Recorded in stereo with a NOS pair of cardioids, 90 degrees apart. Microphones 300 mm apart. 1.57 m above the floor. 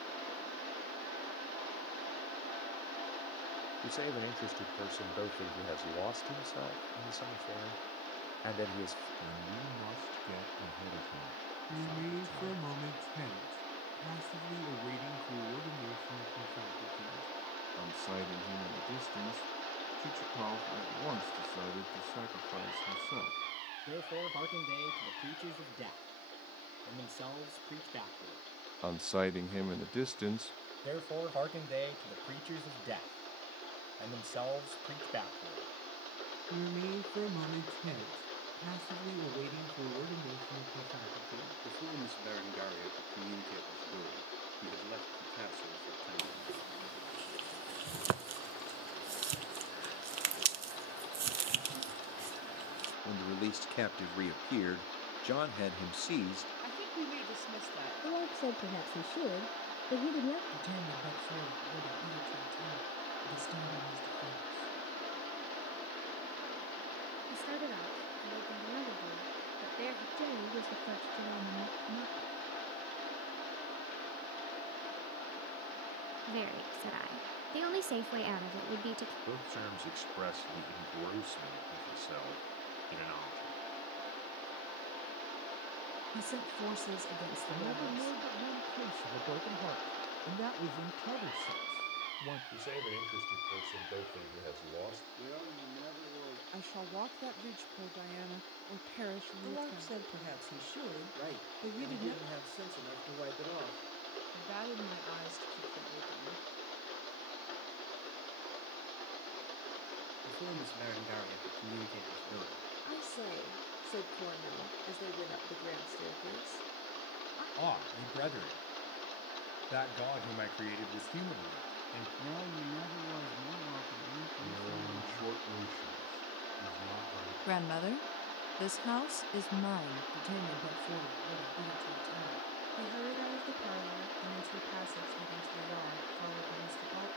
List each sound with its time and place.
3.8 s a man speaking: 15° left, 0.6 m
9.2 s a man speaking: 70° right, 0.6 m
11.7 s a man speaking: 10° right, 1.5 m
17.8 s a man speaking: 10° right, 1.5 m
23.9 s a man speaking: 20° right, 1.8 m
28.8 s a man speaking: 5° right, 0.5 m
30.8 s a man speaking: 15° right, 1.4 m
36.5 s a man speaking: 60° right, 1.2 m
41.6 s a man speaking: 35° right, 1.4 m
46.2 s crushing: 60° right, 0.8 m
53.0 s a man speaking: 60° left, 0.7 m
56.6 s a woman speaking: 25° right, 1.2 m
58.0 s a woman speaking: 25° left, 0.6 m
60.5 s a woman speaking: 35° right, 2 m
67.3 s a woman speaking: 30° right, 1.1 m
70.2 s a woman speaking: 45° right, 0.6 m
76.3 s a woman speaking: 45° right, 0.8 m
79.3 s a man speaking: 65° right, 1.1 m
86.1 s a woman speaking: 40° right, 1.4 m
87.5 s a man speaking: 70° right, 0.5 m
92.5 s a man speaking: 30° right, 1.9 m
95.2 s a man speaking: 40° right, 1.7 m
96.5 s a woman speaking: 30° right, 0.6 m
99.4 s a woman speaking: 30° right, 2.0 m
101.2 s a man speaking: 45° right, 1.8 m
104.3 s a woman speaking: 60° right, 1.4 m
110.2 s a man speaking: 70° right, 1.9 m
112.8 s a woman speaking: 30° left, 0.8 m
117.6 s a man speaking: 35° left, 1.1 m
122.2 s a man speaking: straight ahead, 1.3 m
124.4 s a man speaking: 30° right, 1.9 m
127.5 s a woman speaking: 60° left, 0.6 m
130.1 s a woman speaking: 55° right, 1.4 m
132.8 s a woman speaking: 35° right, 2 m